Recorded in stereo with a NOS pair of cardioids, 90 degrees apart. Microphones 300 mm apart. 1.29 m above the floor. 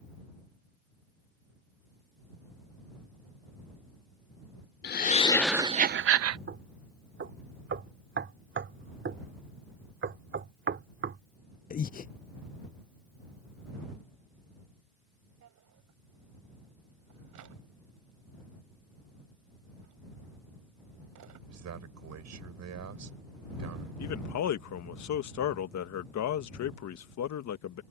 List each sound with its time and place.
4.8 s laughter: 35° left; by 6.4 s 60° right
6.5 s knocking: 40° right
11.7 s breathing: 30° left
15.4 s a drawer: 70° right
21.5 s a man speaking: 60° right
24.0 s a man speaking: 60° left